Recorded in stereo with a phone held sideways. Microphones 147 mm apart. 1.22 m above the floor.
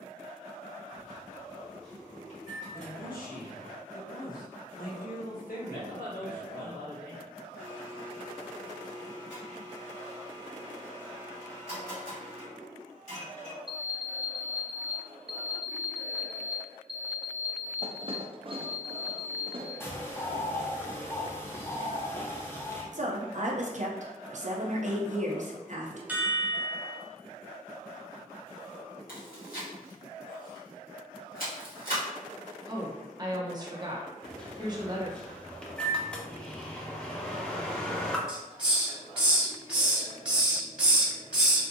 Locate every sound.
0.9 s a microwave: 50° left (ahead or behind), 1.6 m
2.7 s a man speaking: 75° left (ahead or behind), 1.5 m
5.7 s a man speaking: 75° left (ahead or behind), 1.8 m
7.6 s a blender: 60° left (ahead or behind), 1.9 m
13.7 s an alarm clock: 40° right (ahead or behind), 0.5 m
19.8 s a bird: 15° left (ahead or behind), 0.7 m
22.9 s a woman speaking: 55° right (ahead or behind), 0.6 m
26.1 s a chime: 10° right (ahead or behind), 0.9 m
29.1 s chewing: 75° left (ahead or behind), 1.7 m
32.7 s a woman speaking: 30° right (ahead or behind), 1.0 m
34.2 s a microwave: 5° left (ahead or behind), 0.6 m
38.3 s a hiss: 10° right (ahead or behind), 1.6 m